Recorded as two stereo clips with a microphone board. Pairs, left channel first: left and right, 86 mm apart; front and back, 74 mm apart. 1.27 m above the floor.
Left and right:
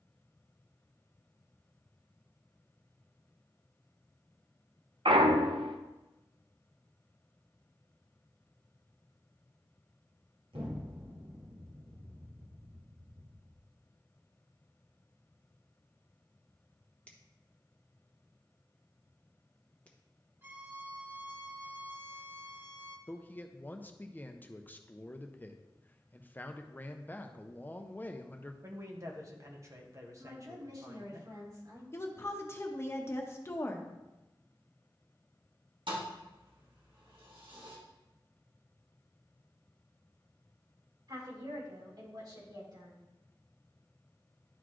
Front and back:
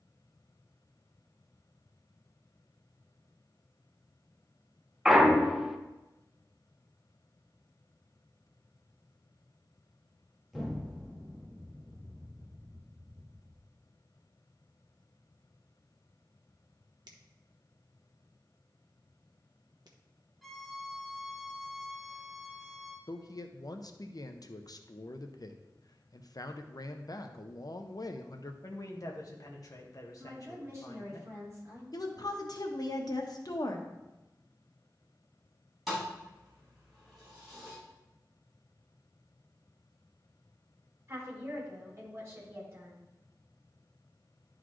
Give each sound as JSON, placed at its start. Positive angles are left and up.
{"t": 5.0, "sound": "a clunk", "azimuth_deg": -95, "distance_m": 0.6}
{"t": 10.5, "sound": "an explosion", "azimuth_deg": -90, "distance_m": 1.4}
{"t": 17.1, "sound": "a finger snap", "azimuth_deg": 165, "distance_m": 1.1}
{"t": 20.4, "sound": "a violin", "azimuth_deg": -85, "distance_m": 1.2}
{"t": 23.1, "sound": "a man speaking", "azimuth_deg": 25, "distance_m": 0.7}
{"t": 28.6, "sound": "a man speaking", "azimuth_deg": -35, "distance_m": 1.2}
{"t": 30.2, "sound": "a woman speaking", "azimuth_deg": -130, "distance_m": 3.5}
{"t": 31.9, "sound": "a woman speaking", "azimuth_deg": 30, "distance_m": 1.1}
{"t": 35.9, "sound": "a thud", "azimuth_deg": -90, "distance_m": 4.0}
{"t": 41.1, "sound": "a woman speaking", "azimuth_deg": -125, "distance_m": 3.5}